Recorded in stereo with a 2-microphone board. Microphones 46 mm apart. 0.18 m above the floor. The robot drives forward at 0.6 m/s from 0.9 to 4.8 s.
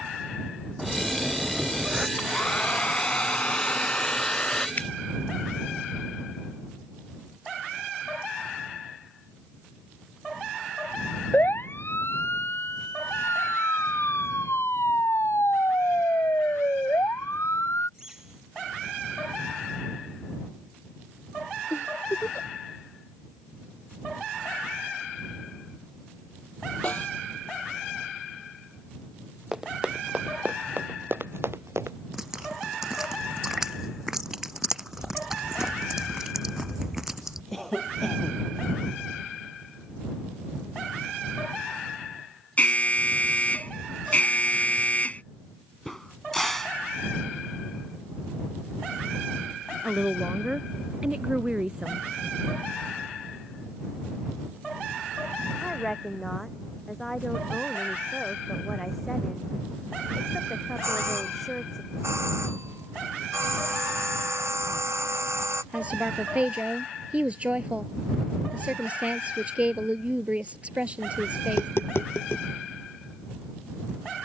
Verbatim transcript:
A little longer, and it grew wearisome. I reckon not, as I don't own any clothes but what I sent in, except a couple of old shirts. As to Barkilphedro, he was joyful, a circumstance which gave a lugubrious expression to his face.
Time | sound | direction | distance
0.8 | breathing | 10° right (ahead or behind) | ?
2.2 | a hair dryer | 30° left (ahead or behind) | ?
4.8 | a finger snap | 35° left (ahead or behind) | ?
11.3 | a siren | 50° left (ahead or behind) | ?
18.0 | a bird | 10° right (ahead or behind) | ?
21.7 | a giggle | 65° left (ahead or behind) | ?
26.8 | a snare drum | 35° left (ahead or behind) | ?
29.5 | running footsteps | 15° right (ahead or behind) | ?
32.1 | dripping | 10° right (ahead or behind) | ?
37.5 | a cough | 5° left (ahead or behind) | ?
42.6 | an alarm | 35° left (ahead or behind) | ?
45.9 | a crack | 10° left (ahead or behind) | ?
49.8 | a woman speaking | 20° right (ahead or behind) | ?
55.6 | a woman speaking | 5° left (ahead or behind) | ?
60.8 | a doorbell | 80° right | ?
65.7 | a woman speaking | 30° right (ahead or behind) | ?
71.4 | tapping | 60° left (ahead or behind) | ?